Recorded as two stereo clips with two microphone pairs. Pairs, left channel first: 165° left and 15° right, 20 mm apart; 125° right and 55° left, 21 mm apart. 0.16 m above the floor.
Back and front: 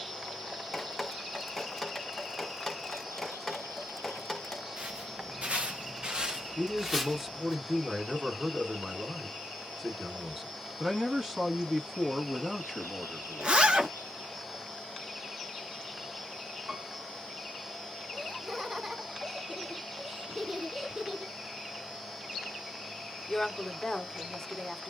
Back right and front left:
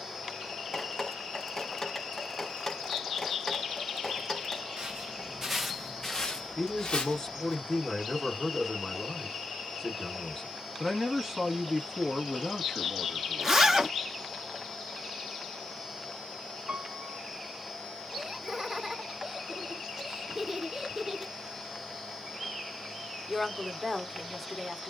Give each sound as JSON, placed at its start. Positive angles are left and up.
{"t": 0.7, "sound": "dripping", "azimuth_deg": -135, "distance_m": 1.1}
{"t": 4.8, "sound": "footsteps", "azimuth_deg": 0, "distance_m": 0.9}
{"t": 6.5, "sound": "a man speaking", "azimuth_deg": -80, "distance_m": 1.4}
{"t": 10.8, "sound": "a man speaking", "azimuth_deg": -40, "distance_m": 1.1}
{"t": 13.4, "sound": "a zipper", "azimuth_deg": -15, "distance_m": 1.1}
{"t": 16.7, "sound": "a piano", "azimuth_deg": 20, "distance_m": 1.7}
{"t": 18.1, "sound": "laughter", "azimuth_deg": -10, "distance_m": 1.5}
{"t": 23.3, "sound": "a woman speaking", "azimuth_deg": 160, "distance_m": 1.0}